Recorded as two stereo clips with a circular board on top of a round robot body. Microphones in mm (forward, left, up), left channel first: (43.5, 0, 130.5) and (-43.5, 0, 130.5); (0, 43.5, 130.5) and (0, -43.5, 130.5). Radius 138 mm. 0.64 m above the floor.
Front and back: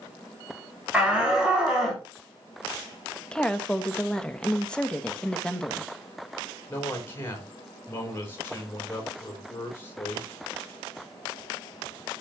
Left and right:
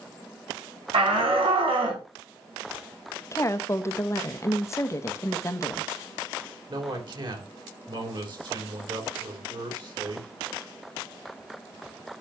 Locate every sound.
0.9 s a shout: 100° right, 7 m; by 2.0 s 90° right, 7.5 m
3.3 s a woman speaking: 75° left, 1.2 m
6.7 s a man speaking: 60° right, 3.5 m